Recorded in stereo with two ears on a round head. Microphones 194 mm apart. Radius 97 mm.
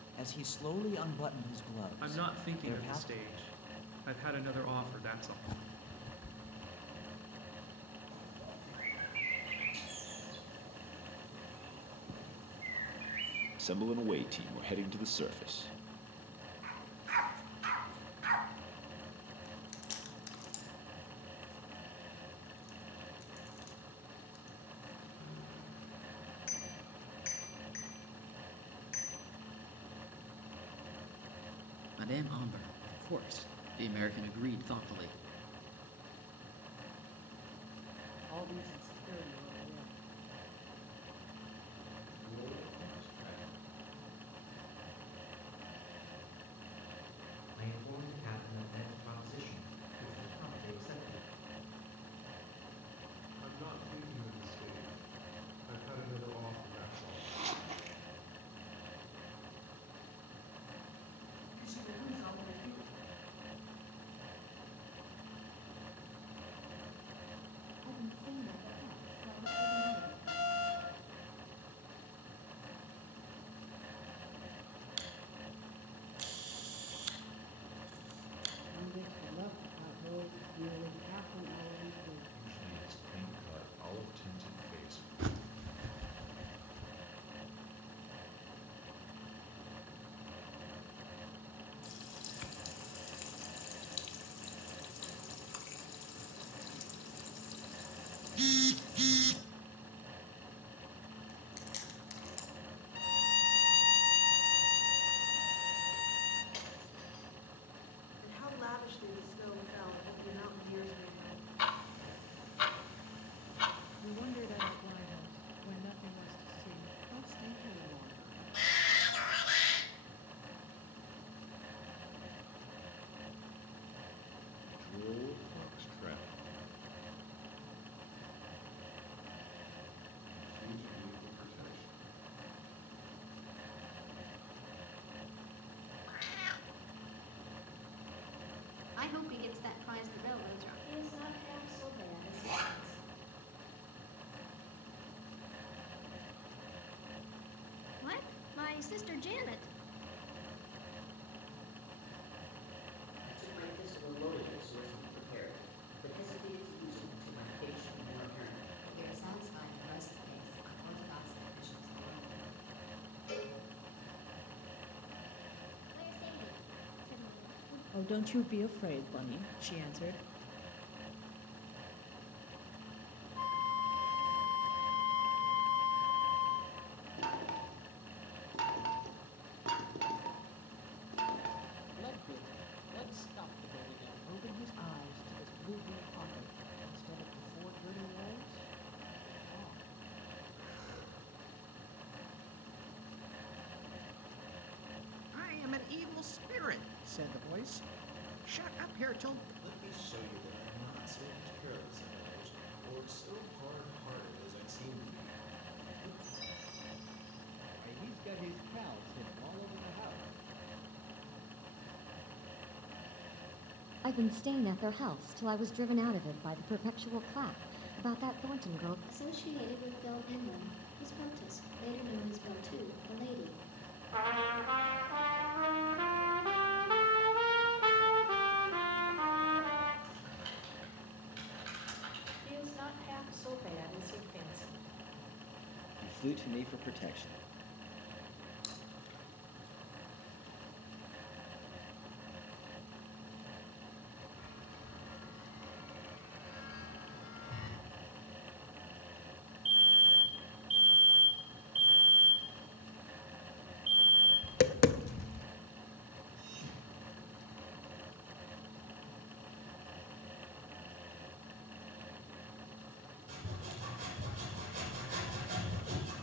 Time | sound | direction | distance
0.2 | a man speaking | 25° left (ahead or behind) | 0.8 m
2.0 | a man speaking | 60° right (ahead or behind) | 1.2 m
5.5 | a bird | 25° left (ahead or behind) | 0.8 m
8.1 | a bird | 30° right (ahead or behind) | 1.1 m
13.6 | a man speaking | 25° right (ahead or behind) | 0.6 m
16.6 | a dog barking | 50° right (ahead or behind) | 1.9 m
19.4 | chewing | 75° left (ahead or behind) | 2.5 m
25.2 | a bicycle bell | 65° left (ahead or behind) | 4.5 m
32.0 | a man speaking | 55° right (ahead or behind) | 1.1 m
38.3 | a man speaking | 10° right (ahead or behind) | 1.2 m
42.0 | a man speaking | 35° left (ahead or behind) | 6.5 m
47.6 | a man speaking | 60° left (ahead or behind) | 3.5 m
53.4 | a man speaking | 20° right (ahead or behind) | 3 m
56.9 | a zipper | 30° right (ahead or behind) | 1.6 m
61.6 | a woman speaking | 75° left (ahead or behind) | 7 m
67.8 | a woman speaking | 25° right (ahead or behind) | 1.9 m
69.5 | an alarm | 70° left (ahead or behind) | 5.5 m
75.0 | a camera shutter | 75° right (ahead or behind) | 2 m
78.7 | a man speaking | 35° right (ahead or behind) | 1.0 m
82.3 | a man speaking | centre (ahead or behind) | 3 m
85.2 | a bird | 60° right (ahead or behind) | 0.8 m
91.8 | a running tap | 60° left (ahead or behind) | 1.3 m
98.4 | a phone buzzing | 30° right (ahead or behind) | 0.6 m
101.3 | chewing | 45° left (ahead or behind) | 3 m
103.0 | a violin | 55° left (ahead or behind) | 1.2 m
106.5 | breaking glass | 60° left (ahead or behind) | 9.5 m
108.2 | a woman speaking | 75° left (ahead or behind) | 3 m
111.6 | ticking | 60° left (ahead or behind) | 1.3 m
114.0 | a woman speaking | 35° left (ahead or behind) | 1.1 m
117.1 | a woman speaking | 25° right (ahead or behind) | 1.4 m
118.5 | a shout | 70° left (ahead or behind) | 2.5 m
124.6 | a man speaking | 45° left (ahead or behind) | 1.2 m
130.3 | a man speaking | 80° right | 4 m
136.1 | a cat meowing | 70° left (ahead or behind) | 0.8 m
139.0 | a woman speaking | 80° right | 1.9 m
140.8 | a woman speaking | centre (ahead or behind) | 3.5 m
142.3 | a zipper | 80° right | 7.5 m
148.0 | a woman speaking | 50° left (ahead or behind) | 1.0 m
153.2 | a man speaking | 60° left (ahead or behind) | 4 m
158.8 | a woman speaking | 85° left | 5 m
163.3 | a cowbell | 60° left (ahead or behind) | 9 m
165.9 | a woman speaking | 55° left (ahead or behind) | 1.0 m
167.9 | a woman speaking | 35° left (ahead or behind) | 0.9 m
173.4 | a flute | 65° left (ahead or behind) | 2.5 m
177.2 | knocking | 60° right (ahead or behind) | 2.0 m
182.0 | a man speaking | 20° left (ahead or behind) | 1.7 m
184.2 | a woman speaking | 20° left (ahead or behind) | 1.0 m
190.6 | breathing | 65° right (ahead or behind) | 6 m
195.3 | a man speaking | 60° right (ahead or behind) | 0.6 m
199.6 | a man speaking | 35° right (ahead or behind) | 3 m
206.2 | a chime | 55° right (ahead or behind) | 7 m
207.7 | a man speaking | 30° right (ahead or behind) | 1.0 m
214.0 | a woman speaking | 20° right (ahead or behind) | 0.5 m
219.1 | a woman speaking | 30° left (ahead or behind) | 2.5 m
224.1 | a trumpet | 20° right (ahead or behind) | 2.5 m
230.0 | typing on a keyboard | 70° right (ahead or behind) | 6 m
232.4 | a woman speaking | 5° right (ahead or behind) | 2.5 m
236.0 | a man speaking | 35° left (ahead or behind) | 0.9 m
238.6 | chewing | 25° left (ahead or behind) | 2.5 m
244.4 | a chime | 70° left (ahead or behind) | 5 m
249.7 | a fire alarm | 45° right (ahead or behind) | 8.5 m
254.4 | tapping | 45° left (ahead or behind) | 0.8 m
256.4 | a thud | 80° right | 3.5 m
263.3 | sawing | 35° right (ahead or behind) | 7.5 m